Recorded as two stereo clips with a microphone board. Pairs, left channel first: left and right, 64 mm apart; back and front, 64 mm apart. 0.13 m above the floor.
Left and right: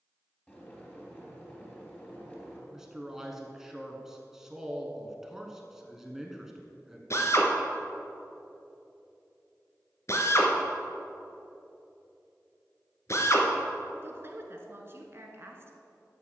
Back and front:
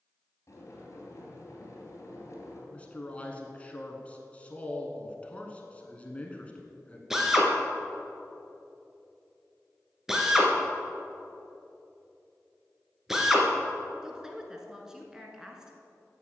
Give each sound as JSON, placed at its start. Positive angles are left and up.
{"t": 0.5, "sound": "boiling", "azimuth_deg": 150, "distance_m": 3.0}
{"t": 2.7, "sound": "a man speaking", "azimuth_deg": -165, "distance_m": 1.1}
{"t": 7.1, "sound": "a drill", "azimuth_deg": 80, "distance_m": 1.2}
{"t": 14.0, "sound": "a woman speaking", "azimuth_deg": -75, "distance_m": 1.3}